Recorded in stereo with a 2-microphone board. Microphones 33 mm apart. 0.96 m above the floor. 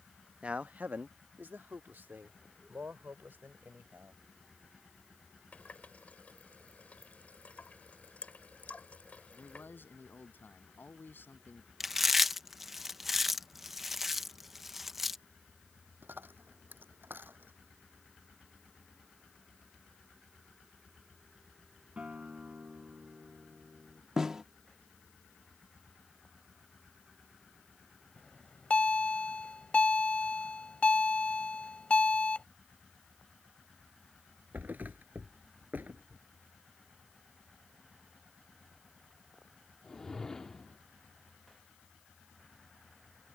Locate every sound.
0.4 s a man speaking: 35° right (ahead or behind); by 4.2 s 85° right
5.5 s a running tap: 50° left (ahead or behind)
9.3 s a man speaking: 80° left
11.8 s chewing: 5° right (ahead or behind)
16.0 s a dropped coin: 85° right
22.0 s a guitar: 30° right (ahead or behind)
24.2 s a snare drum: 15° right (ahead or behind)
28.2 s a bell: 40° left (ahead or behind)
34.5 s a thud: 60° right (ahead or behind)
39.8 s a whoosh: 15° left (ahead or behind)